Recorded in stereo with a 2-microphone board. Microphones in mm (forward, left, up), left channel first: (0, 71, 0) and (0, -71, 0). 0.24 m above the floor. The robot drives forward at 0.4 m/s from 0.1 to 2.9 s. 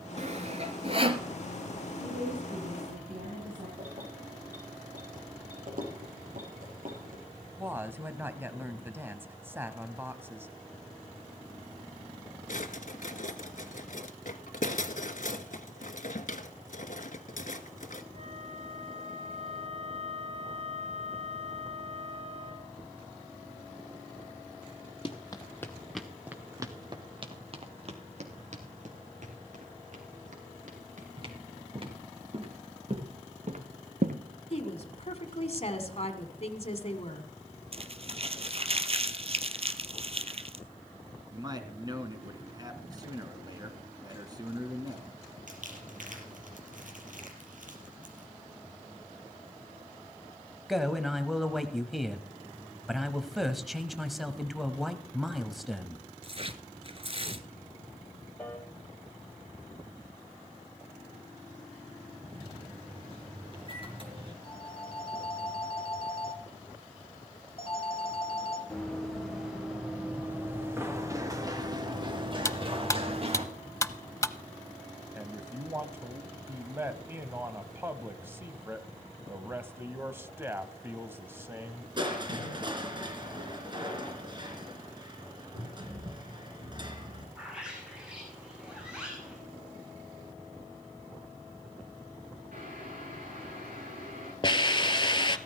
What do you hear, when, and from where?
0.2 s sawing: 55° right (ahead or behind), 0.9 m; by 1.3 s 40° right (ahead or behind), 1.2 m
1.9 s a woman speaking: 65° right (ahead or behind), 7 m; by 3.7 s 60° right (ahead or behind), 7 m
3.8 s keys jangling: 70° right (ahead or behind), 5.5 m
7.6 s a woman speaking: 15° right (ahead or behind), 1.1 m
12.5 s a drawer: 65° left (ahead or behind), 1.2 m
18.1 s a flute: 50° right (ahead or behind), 1.9 m
25.1 s running footsteps: 35° left (ahead or behind), 1.8 m; by 31.1 s 65° right (ahead or behind), 6.5 m
31.2 s footsteps: 40° right (ahead or behind), 4 m; by 34.2 s 65° right (ahead or behind), 1.3 m
34.5 s a woman speaking: 50° left (ahead or behind), 1.8 m
37.7 s crumpling: 45° right (ahead or behind), 0.9 m
41.3 s a man speaking: 30° right (ahead or behind), 2 m
45.5 s crumpling: 65° right (ahead or behind), 4 m
50.7 s a man speaking: centre (ahead or behind), 0.9 m
56.2 s tearing paper: 45° right (ahead or behind), 0.9 m
58.4 s a piano: 10° left (ahead or behind), 2.5 m
62.3 s a microwave: 40° right (ahead or behind), 3.5 m
64.4 s a phone ringing: 35° left (ahead or behind), 3 m
68.7 s running footsteps: 5° left (ahead or behind), 3 m; by 73.5 s 45° right (ahead or behind), 3.5 m
72.5 s cutlery clinking: 20° left (ahead or behind), 0.6 m
75.2 s a man speaking: 15° right (ahead or behind), 1.1 m
82.0 s crushing: 35° right (ahead or behind), 3 m
87.4 s a bird: 5° right (ahead or behind), 5.5 m
92.5 s boiling: 70° right (ahead or behind), 8 m
94.4 s a hiss: 35° left (ahead or behind), 0.8 m